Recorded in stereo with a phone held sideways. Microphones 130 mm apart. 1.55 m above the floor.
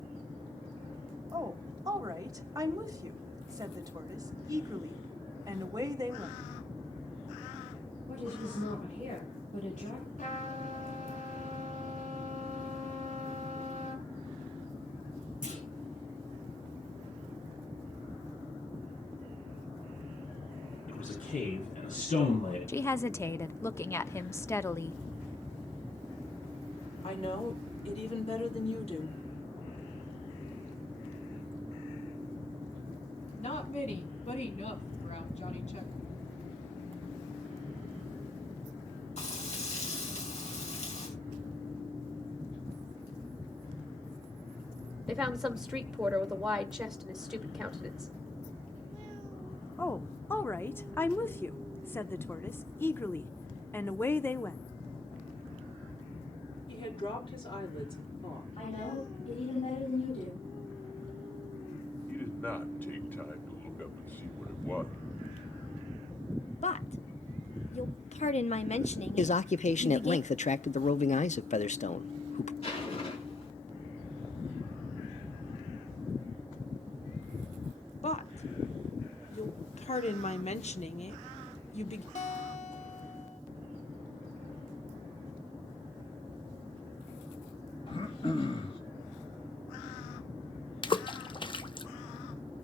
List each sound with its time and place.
1.3 s a woman speaking: 30° right (ahead or behind), 1.6 m
8.1 s a woman speaking: 75° left (ahead or behind), 4.5 m
10.2 s a trumpet: 80° left, 4 m
15.4 s a clunk: 80° left, 8.5 m
20.9 s a man speaking: 80° left, 7.5 m
22.7 s a woman speaking: 20° left (ahead or behind), 0.6 m
27.0 s a woman speaking: 50° left (ahead or behind), 3.5 m
33.4 s a woman speaking: 60° left (ahead or behind), 3 m
39.2 s frying: 60° left (ahead or behind), 7 m
45.1 s a woman speaking: 5° right (ahead or behind), 1.4 m
49.8 s a woman speaking: 15° left (ahead or behind), 0.9 m
56.7 s a woman speaking: 40° left (ahead or behind), 5 m
58.6 s a woman speaking: 55° left (ahead or behind), 8.5 m
62.1 s a man speaking: 15° left (ahead or behind), 2.5 m
66.6 s a woman speaking: 60° left (ahead or behind), 0.8 m
69.2 s a man speaking: 65° left (ahead or behind), 0.5 m
72.6 s a zipper: 50° left (ahead or behind), 4.5 m
78.0 s a woman speaking: 60° left (ahead or behind), 1.0 m
82.2 s a guitar: 65° left (ahead or behind), 3.5 m
87.9 s throat clearing: 45° left (ahead or behind), 3 m
90.8 s a splash: 40° left (ahead or behind), 0.7 m